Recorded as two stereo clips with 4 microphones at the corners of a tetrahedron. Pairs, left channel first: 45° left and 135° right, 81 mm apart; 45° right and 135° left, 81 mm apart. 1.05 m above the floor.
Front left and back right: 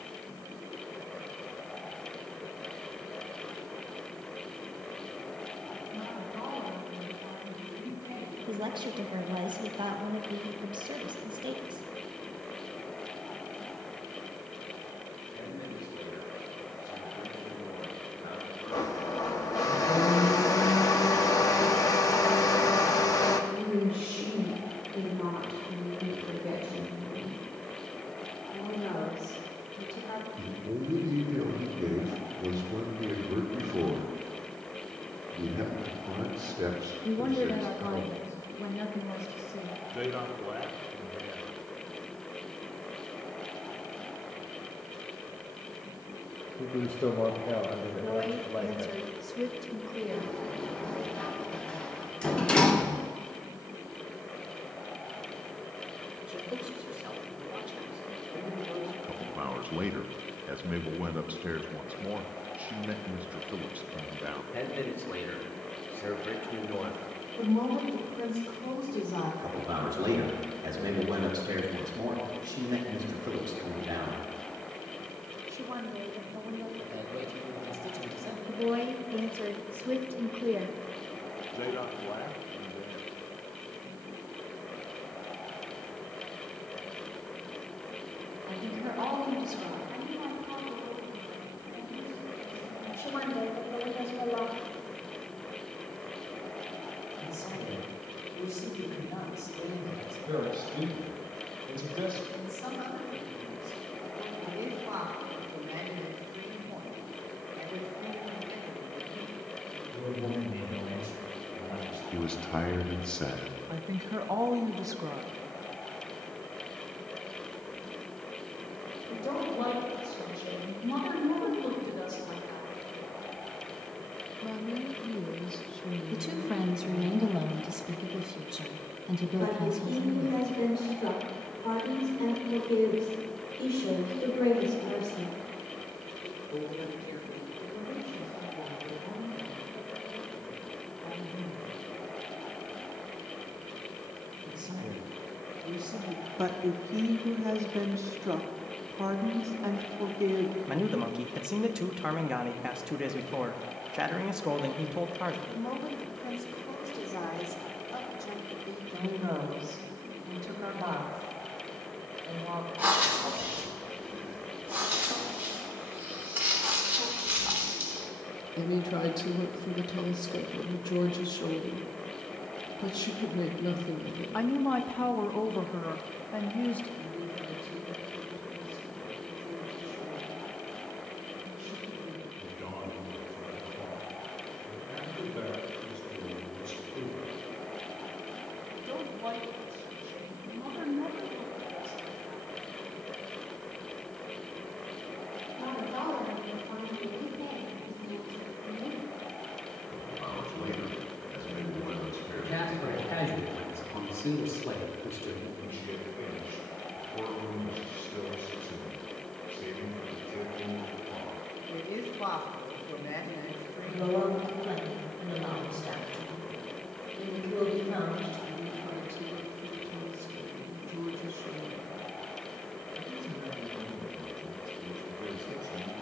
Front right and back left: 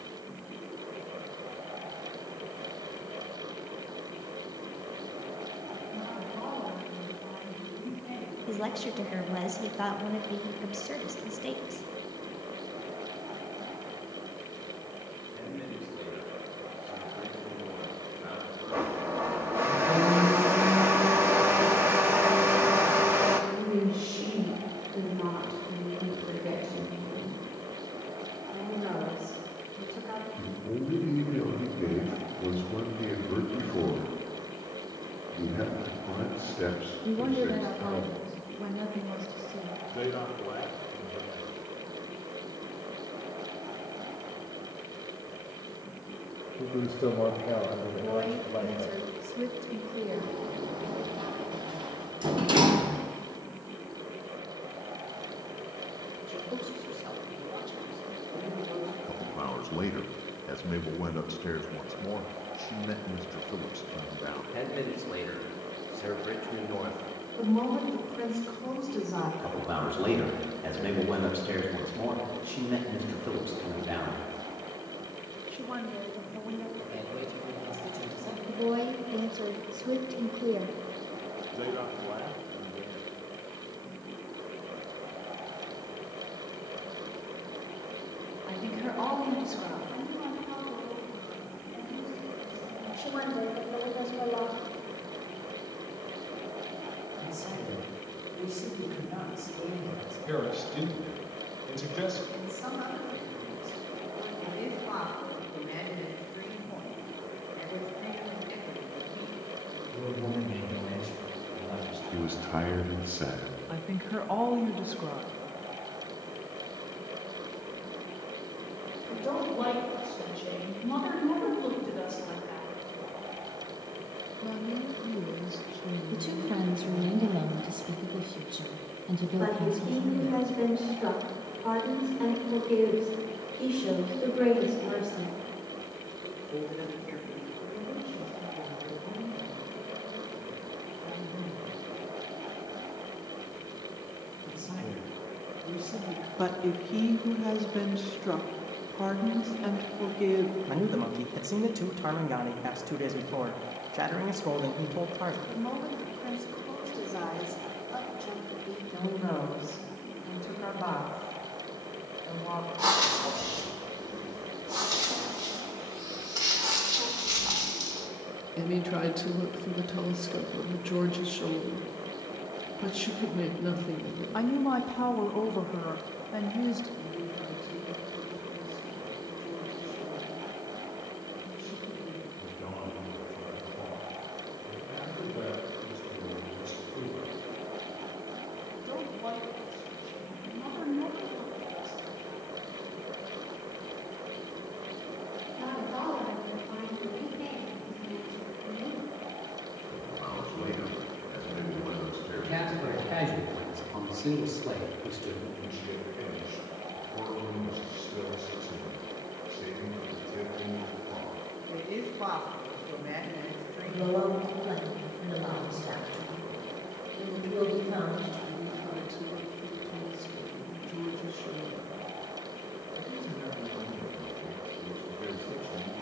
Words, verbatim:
His lecture to her was, he thought, one of the absurdest mistakes. We wondered at our Bibles when nothing was to see. Zadok laughed and began. Hebrews still more count under the Roy answered, swift and clear. So hostess was helping the watch house. And then it was a couple of hours later, as Mabel went upstairs once more, she met Mister Phillips coming down. Ten minutes later, Sir Richmond North. The moment the prince closed his eyes. A couple of hours later, as Mabel went upstairs once more, she met Mister Phillips coming down. She wondered if no one left the bed waiting for the prince to do so. The boy answered, swift and clear. Zadok laughed and began. I think her all you described. I knew my father wrote her and used it for his name. She wondered if the windows were locked. Inside there, you simply could not stand it. There are stimuli. It suggests. In some other families, it is possible to imagine a string point at which premature ejaculation would lead. The old woman made no answer and left us. She was tired and sad. I think her all you described. I don't like it, said Jane. Mother never looked at us like that before. Money is cheap. The two friends remained alone to speak of the future and to build. But the king who has been struck pardons and forgives. He shows the greatest mercy. Hold it up carefully. The relations people with their own home are perfect. I know. But sire, you simply. But if he who has been struck pardons and forgives. Manu the monkey had seen the two Tarmangani pass two days before. Chattering and scolding, he told Tarzan. The moment the prince closed his eyes, up jumped the big. Then we rose and took our bath and walked. Amy tried to look through the telescope over George's shoulder, but she could make nothing of it. I knew my power over her and used it. Amy tried to look through the telescope over George's shoulder, but she could make it. It was dawn at five o'clock, and after that his door was clear. I don't like it, said Jane. Mother never looked at us like that before. Not a dollar will find you anything, was the answer. And then. A couple of hours later, as Mabel went upstairs. Cast but a casual glance upon the single slave who stood. When she had finished, the courtroom was as still as its name, saving for the ticking of the clock. It is possible to imagine a string. Blow out the flame and allow the staff to cool, and it will be found. Amy tried to look through the telescope over George's shoulder. It doesn't have the element of transportation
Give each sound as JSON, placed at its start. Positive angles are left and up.
{"t": 5.9, "sound": "a woman speaking", "azimuth_deg": 100, "distance_m": 4.0}
{"t": 8.5, "sound": "a woman speaking", "azimuth_deg": -135, "distance_m": 0.7}
{"t": 15.3, "sound": "a man speaking", "azimuth_deg": 65, "distance_m": 2.0}
{"t": 18.7, "sound": "a blender", "azimuth_deg": 80, "distance_m": 0.7}
{"t": 23.5, "sound": "a woman speaking", "azimuth_deg": 130, "distance_m": 3.0}
{"t": 28.5, "sound": "a woman speaking", "azimuth_deg": 75, "distance_m": 1.5}
{"t": 30.4, "sound": "a man speaking", "azimuth_deg": -105, "distance_m": 1.2}
{"t": 37.0, "sound": "a woman speaking", "azimuth_deg": 100, "distance_m": 1.0}
{"t": 39.9, "sound": "a man speaking", "azimuth_deg": -55, "distance_m": 0.9}
{"t": 46.6, "sound": "a man speaking", "azimuth_deg": -20, "distance_m": 0.6}
{"t": 47.9, "sound": "a woman speaking", "azimuth_deg": 130, "distance_m": 0.7}
{"t": 50.1, "sound": "a sliding door", "azimuth_deg": 125, "distance_m": 0.6}
{"t": 56.3, "sound": "a man speaking", "azimuth_deg": 150, "distance_m": 1.7}
{"t": 59.0, "sound": "a man speaking", "azimuth_deg": -65, "distance_m": 0.6}
{"t": 64.5, "sound": "a man speaking", "azimuth_deg": -10, "distance_m": 1.1}
{"t": 67.4, "sound": "a woman speaking", "azimuth_deg": 45, "distance_m": 3.0}
{"t": 69.4, "sound": "a man speaking", "azimuth_deg": -165, "distance_m": 2.0}
{"t": 75.5, "sound": "a woman speaking", "azimuth_deg": -165, "distance_m": 0.8}
{"t": 76.8, "sound": "a man speaking", "azimuth_deg": 180, "distance_m": 1.5}
{"t": 78.5, "sound": "a woman speaking", "azimuth_deg": 160, "distance_m": 0.7}
{"t": 81.5, "sound": "a man speaking", "azimuth_deg": 95, "distance_m": 0.6}
{"t": 88.5, "sound": "a woman speaking", "azimuth_deg": -150, "distance_m": 1.1}
{"t": 89.9, "sound": "a woman speaking", "azimuth_deg": 165, "distance_m": 3.5}
{"t": 93.0, "sound": "a woman speaking", "azimuth_deg": -5, "distance_m": 1.8}
{"t": 97.2, "sound": "a man speaking", "azimuth_deg": 90, "distance_m": 3.0}
{"t": 100.3, "sound": "a man speaking", "azimuth_deg": -135, "distance_m": 2.5}
{"t": 102.3, "sound": "a woman speaking", "azimuth_deg": 85, "distance_m": 3.5}
{"t": 104.4, "sound": "a man speaking", "azimuth_deg": -85, "distance_m": 1.4}
{"t": 109.9, "sound": "a man speaking", "azimuth_deg": 30, "distance_m": 3.0}
{"t": 112.1, "sound": "a man speaking", "azimuth_deg": 105, "distance_m": 0.8}
{"t": 113.7, "sound": "a woman speaking", "azimuth_deg": -165, "distance_m": 0.7}
{"t": 119.1, "sound": "a woman speaking", "azimuth_deg": 25, "distance_m": 3.5}
{"t": 124.4, "sound": "a woman speaking", "azimuth_deg": -30, "distance_m": 0.6}
{"t": 126.1, "sound": "a woman speaking", "azimuth_deg": 145, "distance_m": 0.8}
{"t": 129.4, "sound": "a woman speaking", "azimuth_deg": 60, "distance_m": 3.0}
{"t": 136.2, "sound": "a man speaking", "azimuth_deg": 75, "distance_m": 1.7}
{"t": 137.6, "sound": "a woman speaking", "azimuth_deg": 10, "distance_m": 2.5}
{"t": 144.4, "sound": "a man speaking", "azimuth_deg": -155, "distance_m": 1.0}
{"t": 146.4, "sound": "a woman speaking", "azimuth_deg": -135, "distance_m": 0.8}
{"t": 150.7, "sound": "a man speaking", "azimuth_deg": 145, "distance_m": 0.7}
{"t": 155.5, "sound": "a woman speaking", "azimuth_deg": 25, "distance_m": 1.0}
{"t": 158.9, "sound": "a woman speaking", "azimuth_deg": -100, "distance_m": 1.4}
{"t": 162.8, "sound": "breathing", "azimuth_deg": 160, "distance_m": 1.3}
{"t": 168.6, "sound": "a woman speaking", "azimuth_deg": 30, "distance_m": 0.9}
{"t": 174.3, "sound": "a woman speaking", "azimuth_deg": -20, "distance_m": 0.6}
{"t": 177.0, "sound": "a woman speaking", "azimuth_deg": -60, "distance_m": 1.0}
{"t": 182.4, "sound": "a man speaking", "azimuth_deg": -30, "distance_m": 3.5}
{"t": 188.7, "sound": "a woman speaking", "azimuth_deg": 170, "distance_m": 1.8}
{"t": 195.6, "sound": "a woman speaking", "azimuth_deg": 55, "distance_m": 3.5}
{"t": 199.9, "sound": "a man speaking", "azimuth_deg": 5, "distance_m": 3.0}
{"t": 202.3, "sound": "a man speaking", "azimuth_deg": 100, "distance_m": 2.0}
{"t": 205.6, "sound": "a man speaking", "azimuth_deg": 110, "distance_m": 4.0}
{"t": 211.7, "sound": "a man speaking", "azimuth_deg": 90, "distance_m": 0.9}
{"t": 213.8, "sound": "a woman speaking", "azimuth_deg": 115, "distance_m": 3.5}
{"t": 218.5, "sound": "a woman speaking", "azimuth_deg": 175, "distance_m": 2.0}
{"t": 223.0, "sound": "a man speaking", "azimuth_deg": -120, "distance_m": 2.0}